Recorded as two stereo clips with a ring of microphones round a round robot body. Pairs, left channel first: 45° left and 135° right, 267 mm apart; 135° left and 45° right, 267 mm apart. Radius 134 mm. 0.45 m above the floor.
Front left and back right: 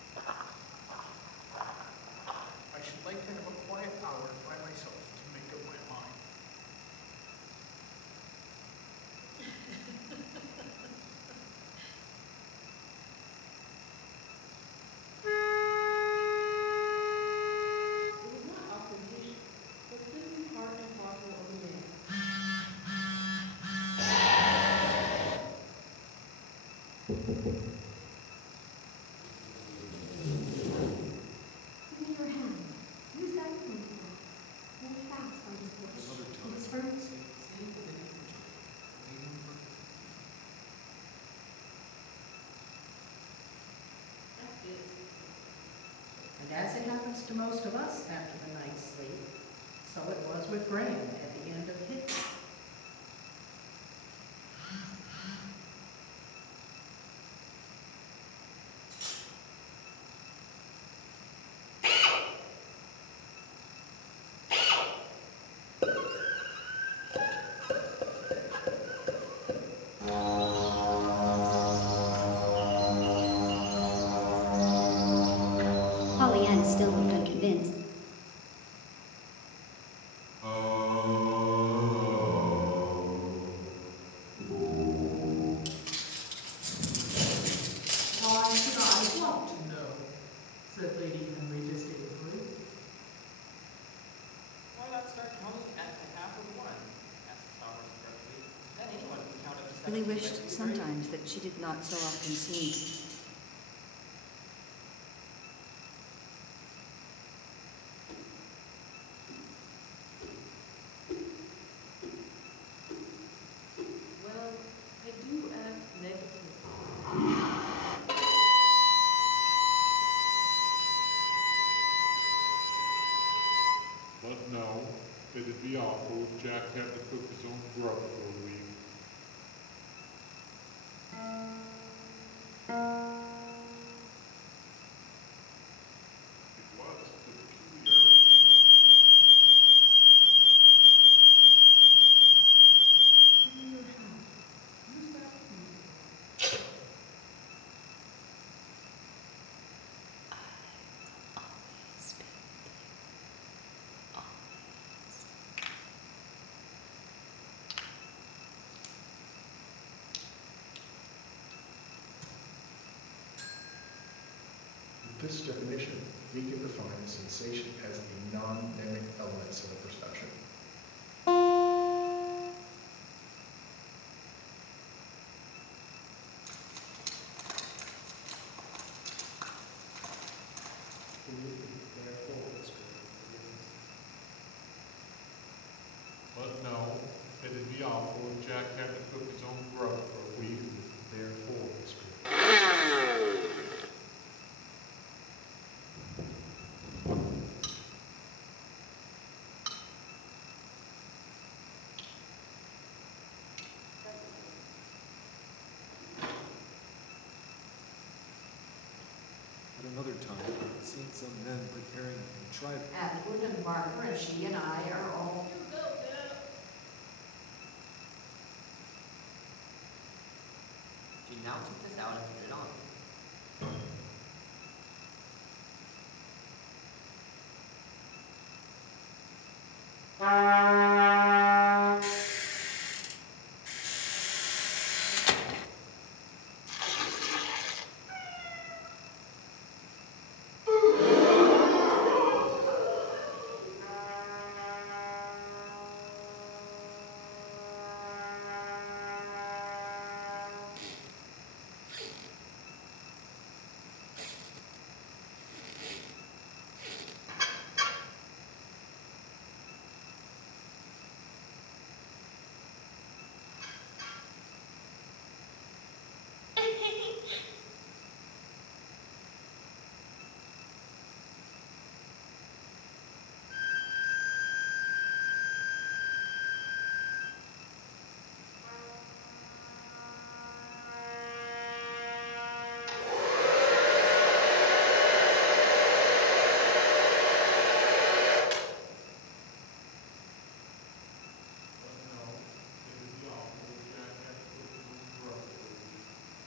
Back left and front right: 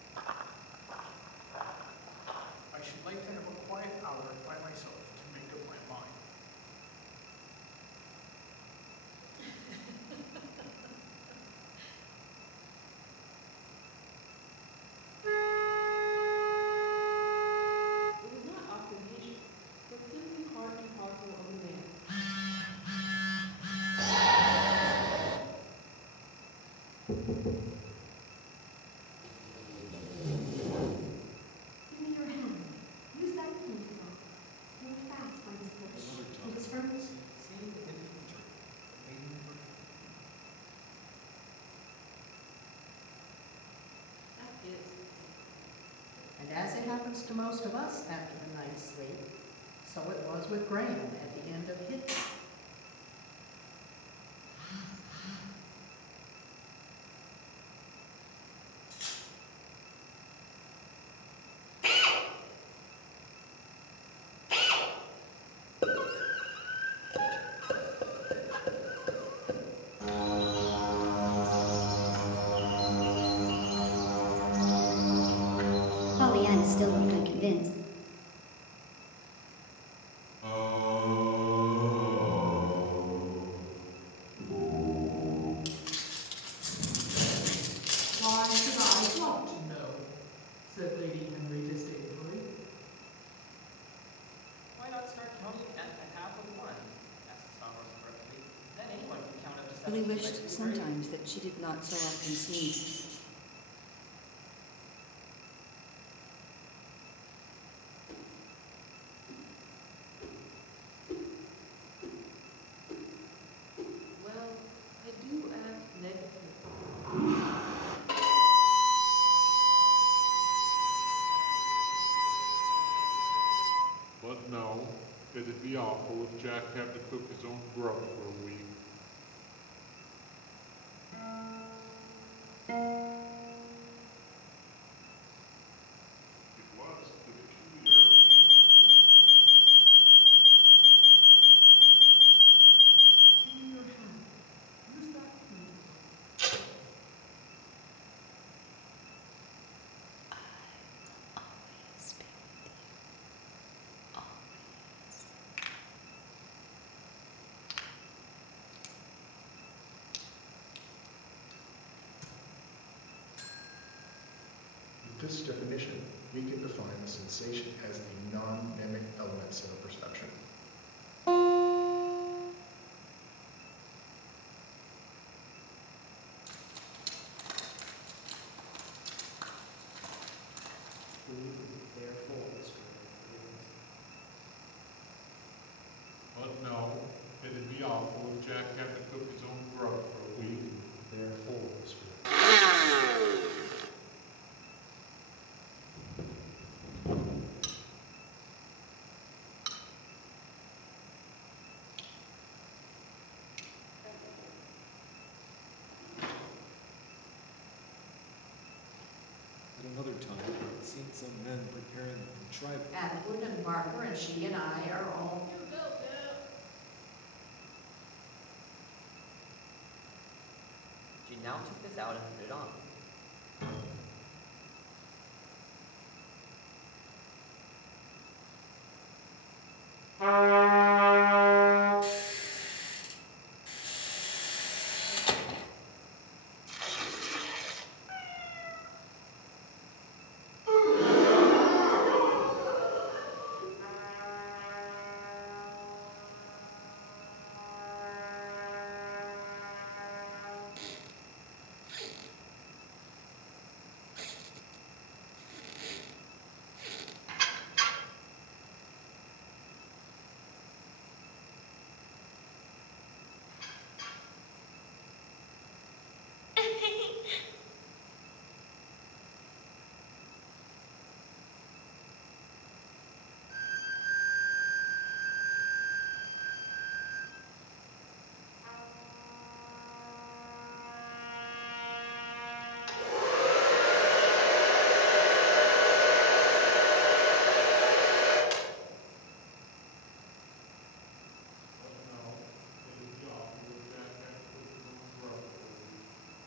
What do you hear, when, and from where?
0.2 s running footsteps: 75° right, 0.7 m; by 2.5 s 155° right, 3 m
2.7 s a man speaking: 95° left, 1.9 m
9.2 s a giggle: 95° right, 2.0 m
15.2 s a flute: straight ahead, 0.6 m
18.2 s a woman speaking: 170° right, 1.6 m
21.9 s a phone buzzing: 145° left, 4.5 m
24.0 s a shout: 15° left, 1.0 m
27.1 s knocking: straight behind, 0.8 m
29.2 s tape being pulled: 50° left, 1.1 m
31.9 s a woman speaking: 125° left, 4.5 m
35.9 s a man speaking: 150° right, 2.5 m
37.4 s a man speaking: 120° right, 1.8 m
44.4 s a woman speaking: 105° left, 5 m
46.4 s a woman speaking: 170° right, 3.5 m
52.1 s a dropped coin: 160° right, 3 m
54.4 s a phone buzzing: 85° left, 3.5 m
58.9 s cutlery clinking: 150° left, 1.6 m
61.8 s a drill: 100° left, 3 m
65.8 s a scream: 175° right, 1.4 m
70.0 s a bird: 145° right, 3.5 m
76.2 s a woman speaking: 90° left, 1.2 m
80.4 s singing: 160° right, 2 m
85.7 s crumpling: 165° left, 1.9 m
88.2 s a woman speaking: 90° left, 5 m
94.7 s a man speaking: 100° left, 2 m
99.9 s a woman speaking: 145° left, 0.8 m
101.8 s keys jangling: 120° left, 5.5 m
108.1 s a whoosh: 80° left, 1.8 m
114.2 s a woman speaking: 10° left, 1.3 m
116.6 s a toilet flushing: 35° left, 1.1 m
118.1 s a violin: 110° left, 2.5 m
124.2 s a man speaking: 125° right, 1.2 m
131.1 s a guitar: 165° right, 2.5 m
132.7 s a guitar: 65° right, 0.7 m
136.6 s a man speaking: 125° left, 3.5 m
137.9 s an alarm: 110° left, 1.8 m
143.4 s a woman speaking: 170° left, 2.5 m
146.4 s tape being pulled: 75° right, 1.0 m
150.3 s whispering: straight behind, 0.9 m
155.6 s a pop: 115° left, 1.4 m
162.0 s a crack: 175° right, 2.5 m
163.4 s a buzzer: straight behind, 3.5 m
165.0 s a man speaking: 175° left, 2 m
171.3 s a guitar: 85° left, 1.3 m
176.5 s frying: 115° right, 2 m
181.3 s a man speaking: 115° left, 4.5 m
186.3 s a man speaking: 95° left, 2 m
190.3 s a man speaking: 70° left, 1.8 m
192.2 s a blender: 50° right, 0.5 m
195.8 s breathing: straight behind, 1.5 m
197.6 s a bell: 95° right, 2.5 m
204.0 s a drawer: 165° right, 1.8 m
209.8 s a man speaking: 110° left, 0.8 m
212.9 s a woman speaking: 150° right, 3.5 m
215.5 s a child speaking: 115° left, 3 m
221.3 s a man speaking: 140° right, 1.8 m
223.6 s a cupboard door: 160° left, 4 m
230.2 s a trumpet: 120° left, 4 m
232.0 s a squeak: 70° left, 0.6 m
236.7 s tearing paper: 45° left, 0.7 m
238.1 s a cat meowing: 170° left, 2 m
240.7 s a gasp: 145° right, 3 m
243.8 s a trumpet: 115° left, 4 m
250.8 s a squeak: 85° right, 0.5 m
257.3 s a squeak: 55° right, 0.6 m
263.5 s a squeak: 145° left, 2.5 m
266.6 s a giggle: 150° left, 0.9 m
273.5 s a violin: 20° left, 0.8 m
278.6 s a trumpet: 115° left, 5.5 m
282.9 s a hair dryer: 170° left, 3.5 m
288.5 s a ringtone: 175° left, 4 m
291.8 s a man speaking: 100° left, 5 m